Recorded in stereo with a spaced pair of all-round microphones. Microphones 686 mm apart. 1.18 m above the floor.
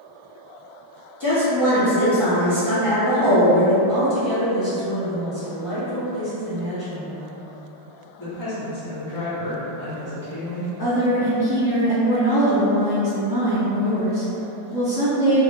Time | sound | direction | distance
1.2 | a woman speaking | 30° left (ahead or behind) | 1.6 m
3.9 | a woman speaking | 30° left (ahead or behind) | 1.5 m
8.2 | a woman speaking | 20° left (ahead or behind) | 1.1 m
10.8 | a woman speaking | 20° right (ahead or behind) | 1.7 m